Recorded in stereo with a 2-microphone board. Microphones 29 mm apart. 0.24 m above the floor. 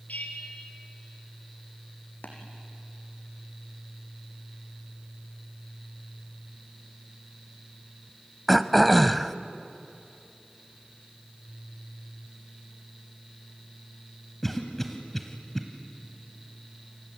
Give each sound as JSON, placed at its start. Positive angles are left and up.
{"t": 0.1, "sound": "a bell", "side_deg": 70, "distance_m": 3.5}
{"t": 2.2, "sound": "tapping", "side_deg": 75, "distance_m": 4.0}
{"t": 8.5, "sound": "throat clearing", "side_deg": 0, "distance_m": 0.8}
{"t": 14.4, "sound": "a cough", "side_deg": 10, "distance_m": 1.6}